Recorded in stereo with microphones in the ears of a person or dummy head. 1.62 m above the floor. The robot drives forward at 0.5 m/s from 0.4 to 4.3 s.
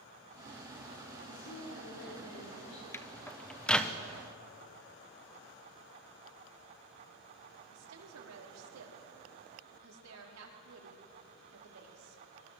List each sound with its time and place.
1.3 s a woman speaking: 80° left, 6 m; by 2.8 s 85° left, 5.5 m
2.9 s a microwave: 15° left (ahead or behind), 0.7 m; by 4.0 s 10° left (ahead or behind), 1.2 m
7.7 s a woman speaking: 85° right, 4.5 m